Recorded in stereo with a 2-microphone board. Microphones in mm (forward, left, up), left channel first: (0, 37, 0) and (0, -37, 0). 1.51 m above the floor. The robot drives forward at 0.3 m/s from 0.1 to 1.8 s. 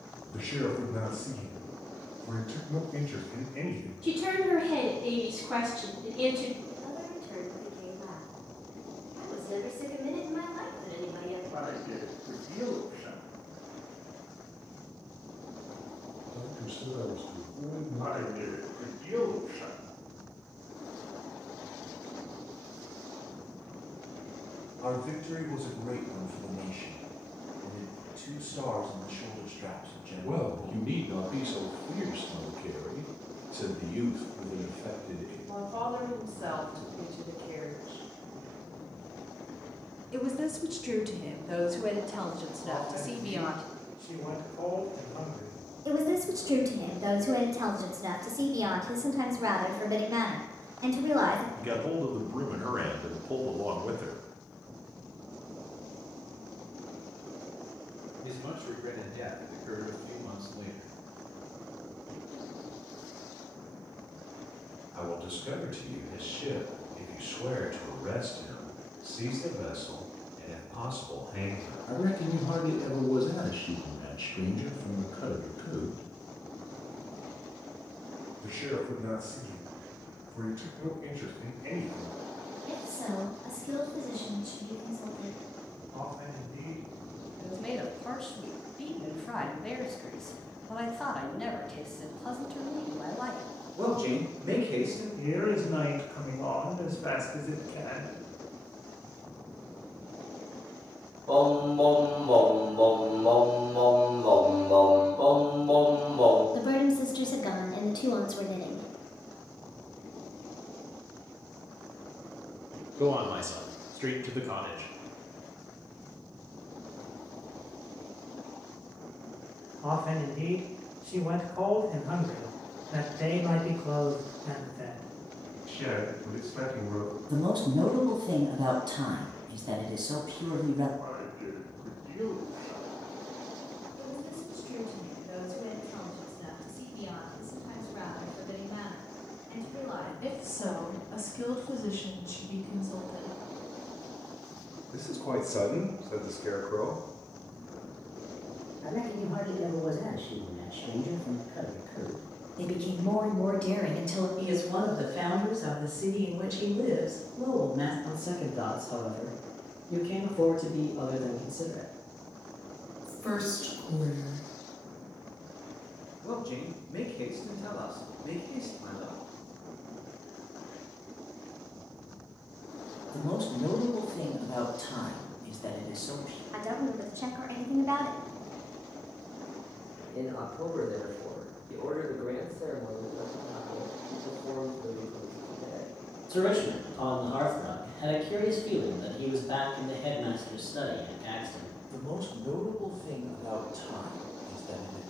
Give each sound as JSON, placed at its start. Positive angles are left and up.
{"t": 0.3, "sound": "a man speaking", "side_deg": 10, "distance_m": 0.6}
{"t": 4.0, "sound": "a woman speaking", "side_deg": -10, "distance_m": 0.6}
{"t": 6.7, "sound": "a woman speaking", "side_deg": -20, "distance_m": 1.5}
{"t": 11.5, "sound": "a man speaking", "side_deg": -60, "distance_m": 1.0}
{"t": 16.2, "sound": "a man speaking", "side_deg": -15, "distance_m": 2.0}
{"t": 18.0, "sound": "a man speaking", "side_deg": -25, "distance_m": 1.3}
{"t": 24.8, "sound": "a man speaking", "side_deg": 15, "distance_m": 0.9}
{"t": 30.2, "sound": "a man speaking", "side_deg": -20, "distance_m": 1.1}
{"t": 35.5, "sound": "a woman speaking", "side_deg": -60, "distance_m": 1.6}
{"t": 40.1, "sound": "a woman speaking", "side_deg": -5, "distance_m": 0.5}
{"t": 42.6, "sound": "a man speaking", "side_deg": 85, "distance_m": 1.0}
{"t": 45.9, "sound": "a woman speaking", "side_deg": -50, "distance_m": 0.6}
{"t": 51.6, "sound": "a man speaking", "side_deg": -25, "distance_m": 0.6}
{"t": 58.2, "sound": "a man speaking", "side_deg": -65, "distance_m": 1.1}
{"t": 64.9, "sound": "a man speaking", "side_deg": -25, "distance_m": 1.9}
{"t": 71.9, "sound": "a man speaking", "side_deg": 65, "distance_m": 0.5}
{"t": 78.4, "sound": "a man speaking", "side_deg": -35, "distance_m": 1.8}
{"t": 82.7, "sound": "a woman speaking", "side_deg": -30, "distance_m": 1.9}
{"t": 85.9, "sound": "a man speaking", "side_deg": -50, "distance_m": 1.3}
{"t": 87.4, "sound": "a man speaking", "side_deg": 10, "distance_m": 0.5}
{"t": 93.8, "sound": "a man speaking", "side_deg": -40, "distance_m": 1.3}
{"t": 95.2, "sound": "a woman speaking", "side_deg": 45, "distance_m": 1.0}
{"t": 101.3, "sound": "singing", "side_deg": -50, "distance_m": 1.7}
{"t": 106.5, "sound": "a woman speaking", "side_deg": 75, "distance_m": 0.6}
{"t": 113.0, "sound": "a man speaking", "side_deg": -40, "distance_m": 0.5}
{"t": 119.8, "sound": "a man speaking", "side_deg": -15, "distance_m": 1.0}
{"t": 125.7, "sound": "a man speaking", "side_deg": -5, "distance_m": 1.7}
{"t": 127.3, "sound": "a man speaking", "side_deg": -75, "distance_m": 0.8}
{"t": 131.0, "sound": "a man speaking", "side_deg": -45, "distance_m": 1.0}
{"t": 134.0, "sound": "a woman speaking", "side_deg": 50, "distance_m": 1.2}
{"t": 140.2, "sound": "a woman speaking", "side_deg": 35, "distance_m": 0.9}
{"t": 144.9, "sound": "a man speaking", "side_deg": 50, "distance_m": 0.7}
{"t": 148.8, "sound": "a man speaking", "side_deg": 50, "distance_m": 0.7}
{"t": 152.6, "sound": "a woman speaking", "side_deg": 15, "distance_m": 0.8}
{"t": 154.4, "sound": "a woman speaking", "side_deg": -40, "distance_m": 1.9}
{"t": 158.0, "sound": "a man speaking", "side_deg": 80, "distance_m": 1.3}
{"t": 163.0, "sound": "a woman speaking", "side_deg": -10, "distance_m": 1.6}
{"t": 166.2, "sound": "a man speaking", "side_deg": 55, "distance_m": 0.8}
{"t": 173.1, "sound": "a man speaking", "side_deg": 65, "distance_m": 1.0}
{"t": 176.5, "sound": "a woman speaking", "side_deg": -40, "distance_m": 0.5}
{"t": 180.1, "sound": "a man speaking", "side_deg": -30, "distance_m": 1.7}
{"t": 186.3, "sound": "a man speaking", "side_deg": 75, "distance_m": 1.2}
{"t": 191.9, "sound": "a man speaking", "side_deg": -55, "distance_m": 1.4}